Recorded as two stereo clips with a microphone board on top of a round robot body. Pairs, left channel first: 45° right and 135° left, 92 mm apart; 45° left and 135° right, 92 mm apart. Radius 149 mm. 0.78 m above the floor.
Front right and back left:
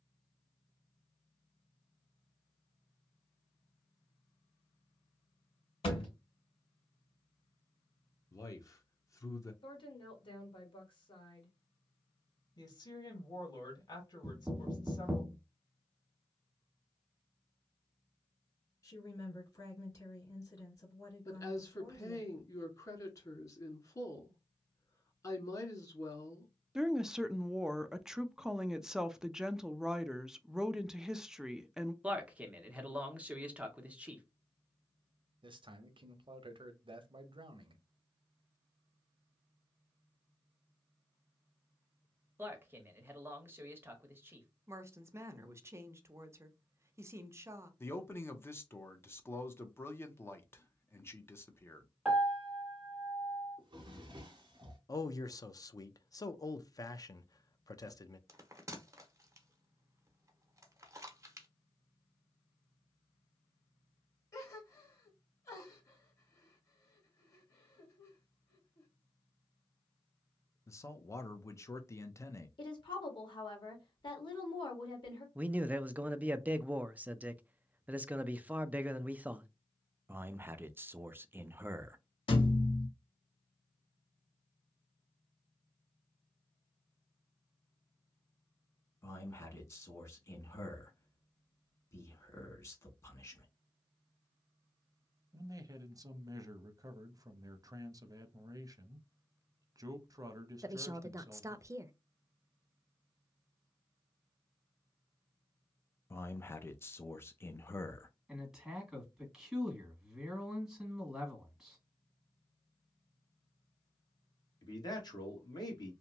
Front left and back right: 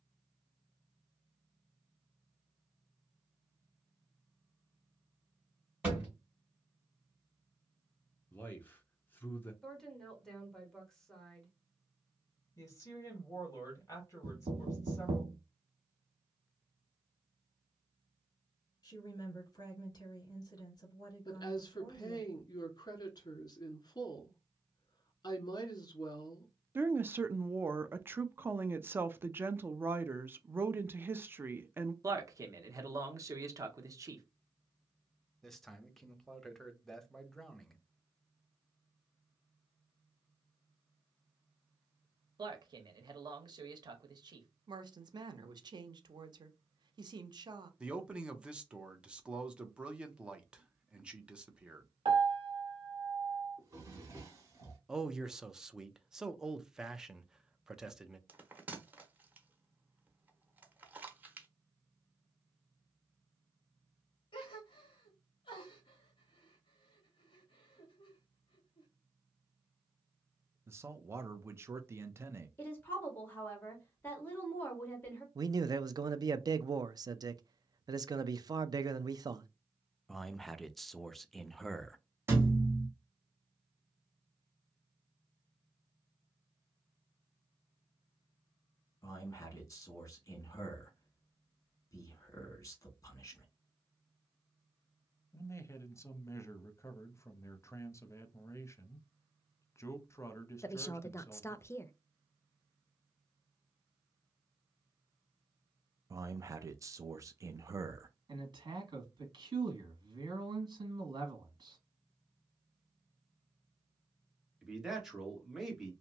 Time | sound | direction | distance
5.8 | a thud | 60° right | 1.8 m
8.3 | a man speaking | 15° right | 0.7 m
9.6 | a woman speaking | 40° right | 1.6 m
12.6 | a woman speaking | 10° right | 1.6 m
14.2 | knocking | 150° right | 1.3 m
18.8 | a woman speaking | straight ahead | 1.7 m
21.2 | a woman speaking | 5° left | 1.4 m
26.8 | a woman speaking | 150° right | 0.6 m
32.0 | a man speaking | 160° right | 1.0 m
35.4 | a man speaking | 130° left | 0.8 m
42.4 | a man speaking | 165° right | 1.0 m
44.7 | a woman speaking | 170° right | 0.8 m
47.8 | a man speaking | 70° right | 0.8 m
52.0 | a piano | 150° right | 0.9 m
53.6 | a drawer | 170° left | 0.8 m
54.9 | a man speaking | 55° right | 0.6 m
58.3 | a bell | 165° left | 1.0 m
64.3 | a gasp | 15° left | 0.7 m
70.7 | a man speaking | 85° right | 0.5 m
72.6 | a woman speaking | 25° right | 1.3 m
75.3 | a man speaking | 160° right | 0.5 m
80.1 | a man speaking | 130° left | 0.5 m
82.3 | a thud | 70° right | 0.8 m
89.0 | a man speaking | straight ahead | 1.6 m
95.3 | a man speaking | 95° left | 0.7 m
100.6 | a woman speaking | 95° left | 0.5 m
106.1 | a man speaking | 95° right | 0.5 m
108.3 | a man speaking | 140° right | 1.8 m
114.6 | a man speaking | 50° right | 1.5 m